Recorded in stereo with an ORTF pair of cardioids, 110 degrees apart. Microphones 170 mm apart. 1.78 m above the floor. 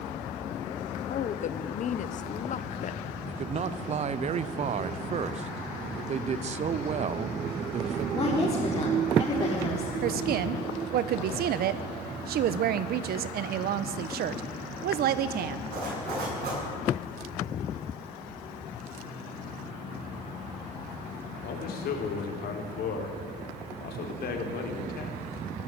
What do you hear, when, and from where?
1.1 s a woman speaking: 45° left, 1.2 m
3.3 s a man speaking: 40° right, 0.9 m
8.1 s a woman speaking: 20° left, 4.5 m
10.0 s a woman speaking: 70° right, 1.3 m
15.7 s a zipper: 65° right, 9.5 m
21.4 s a man speaking: 60° left, 4 m